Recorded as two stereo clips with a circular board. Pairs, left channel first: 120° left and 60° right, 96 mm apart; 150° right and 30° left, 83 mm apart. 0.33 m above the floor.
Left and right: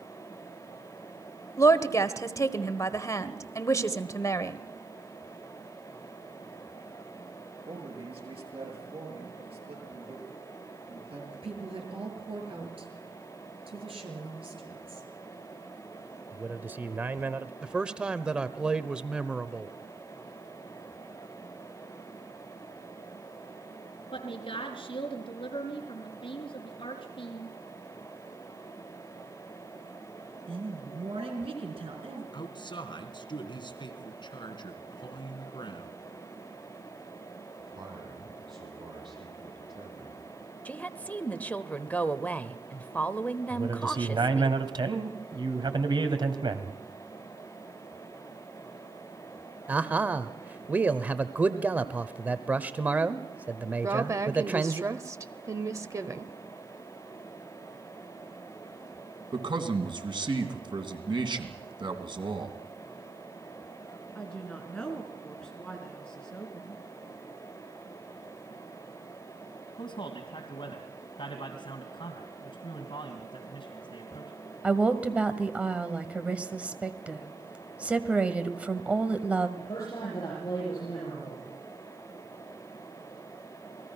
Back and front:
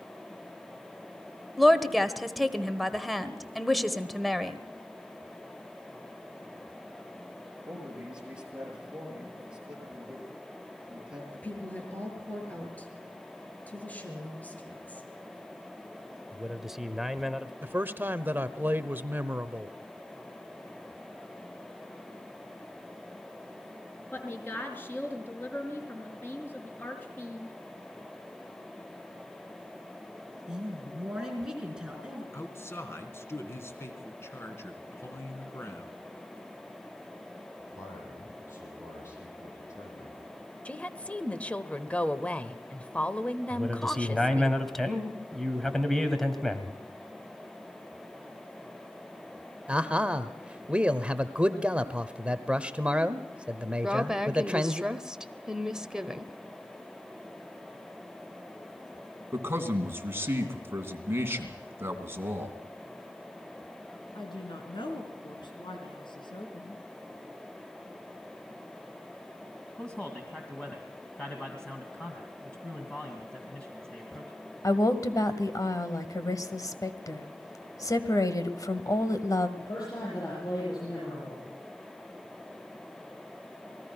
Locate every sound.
1.6 s a woman speaking: 120° left, 1.3 m
7.7 s a man speaking: 45° right, 8.5 m
11.3 s a woman speaking: 80° right, 6.5 m
16.3 s a man speaking: 50° right, 0.8 m
17.6 s a man speaking: 5° left, 0.9 m
24.1 s a woman speaking: 145° left, 4.5 m
30.5 s a woman speaking: 50° right, 5 m
32.3 s a man speaking: 155° left, 3 m
37.6 s a man speaking: 95° right, 9.5 m
40.6 s a woman speaking: 165° left, 0.9 m
43.5 s a man speaking: 65° right, 2 m
49.7 s a man speaking: 20° right, 0.9 m
53.8 s a woman speaking: 45° right, 1.2 m
59.3 s a man speaking: 30° right, 3 m
64.2 s a woman speaking: 160° right, 4 m
69.8 s a man speaking: 135° left, 2 m
74.6 s a woman speaking: 135° right, 1.7 m
79.6 s a man speaking: 170° left, 10 m